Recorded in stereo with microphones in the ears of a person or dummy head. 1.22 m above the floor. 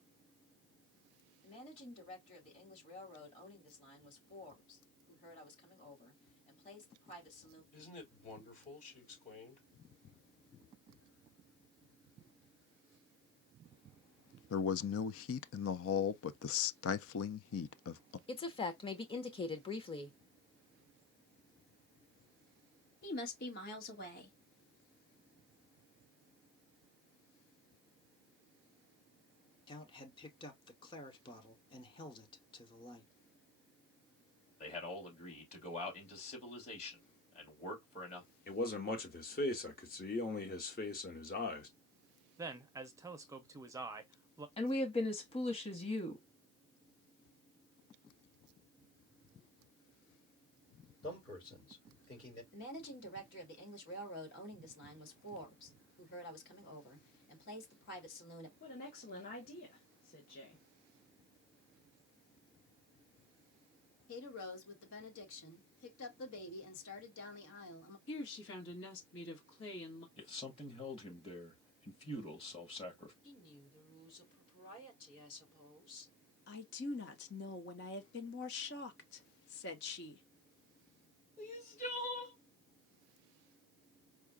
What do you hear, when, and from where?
1.4 s a woman speaking: 40° left (ahead or behind), 3 m
7.7 s a man speaking: 45° left (ahead or behind), 3.5 m
14.5 s a man speaking: 90° left, 0.5 m
18.3 s a woman speaking: 25° left (ahead or behind), 0.7 m
23.0 s a woman speaking: 55° left (ahead or behind), 1.7 m
29.7 s a man speaking: 25° left (ahead or behind), 0.8 m
34.6 s a man speaking: 45° left (ahead or behind), 2.5 m
38.5 s a man speaking: 40° left (ahead or behind), 0.9 m
42.4 s a man speaking: 20° right (ahead or behind), 0.5 m
44.6 s a woman speaking: 25° left (ahead or behind), 1.0 m
51.0 s a man speaking: 30° left (ahead or behind), 3.5 m
52.5 s a woman speaking: 65° left (ahead or behind), 2.0 m
58.6 s a woman speaking: 50° left (ahead or behind), 1.1 m
64.1 s a woman speaking: 80° left, 1.2 m
68.1 s a woman speaking: 75° left (ahead or behind), 1.3 m
70.2 s a man speaking: 35° left (ahead or behind), 1.7 m
73.2 s a woman speaking: 30° left (ahead or behind), 3.5 m
76.5 s a woman speaking: 55° left (ahead or behind), 0.9 m
81.4 s crying: 50° left (ahead or behind), 3 m